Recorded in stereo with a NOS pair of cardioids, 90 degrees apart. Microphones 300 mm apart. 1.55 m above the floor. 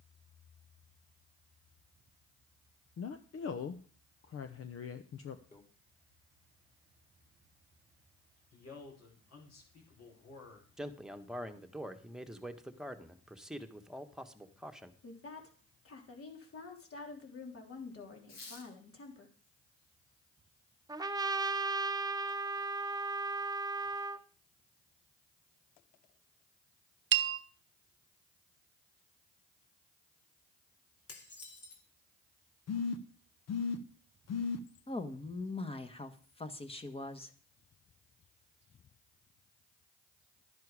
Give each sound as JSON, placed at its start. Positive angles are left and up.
{"t": 3.0, "sound": "a woman speaking", "azimuth_deg": 55, "distance_m": 1.0}
{"t": 5.5, "sound": "a microwave", "azimuth_deg": 20, "distance_m": 3.0}
{"t": 8.5, "sound": "a man speaking", "azimuth_deg": 65, "distance_m": 5.5}
{"t": 10.8, "sound": "a man speaking", "azimuth_deg": 0, "distance_m": 1.4}
{"t": 15.0, "sound": "a woman speaking", "azimuth_deg": 50, "distance_m": 3.5}
{"t": 18.3, "sound": "a squeak", "azimuth_deg": 65, "distance_m": 5.5}
{"t": 20.9, "sound": "a trumpet", "azimuth_deg": -15, "distance_m": 0.7}
{"t": 27.1, "sound": "a bell", "azimuth_deg": -40, "distance_m": 0.9}
{"t": 31.1, "sound": "dishes clattering", "azimuth_deg": 60, "distance_m": 2.5}
{"t": 32.7, "sound": "a phone buzzing", "azimuth_deg": 65, "distance_m": 1.2}
{"t": 34.9, "sound": "a woman speaking", "azimuth_deg": 20, "distance_m": 1.4}